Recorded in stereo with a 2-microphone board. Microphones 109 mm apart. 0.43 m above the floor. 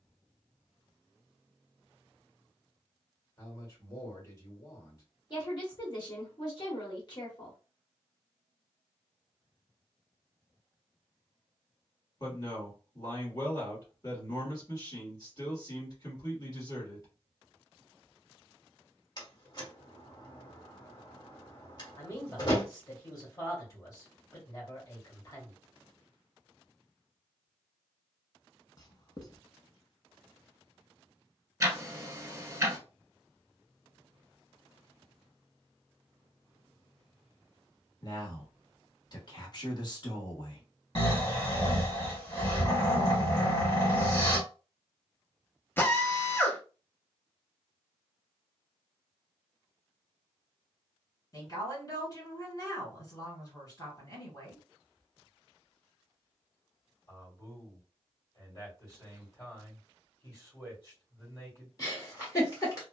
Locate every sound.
3.4 s a man speaking: 35° left (ahead or behind), 1.5 m
5.3 s a woman speaking: 40° left (ahead or behind), 1.1 m
12.2 s a man speaking: 35° left (ahead or behind), 1.7 m
19.2 s a door slam: 40° left (ahead or behind), 1.2 m
22.0 s a man speaking: 35° left (ahead or behind), 1.6 m
28.8 s writing: 35° left (ahead or behind), 0.7 m
31.6 s ticking: 30° right (ahead or behind), 1.1 m
38.0 s a man speaking: 40° left (ahead or behind), 1.0 m
41.0 s snoring: 35° left (ahead or behind), 1.8 m
45.8 s a drill: 20° left (ahead or behind), 0.7 m
51.3 s a woman speaking: 35° left (ahead or behind), 1.8 m
57.1 s a man speaking: 35° left (ahead or behind), 1.6 m
61.8 s a giggle: 35° left (ahead or behind), 1.3 m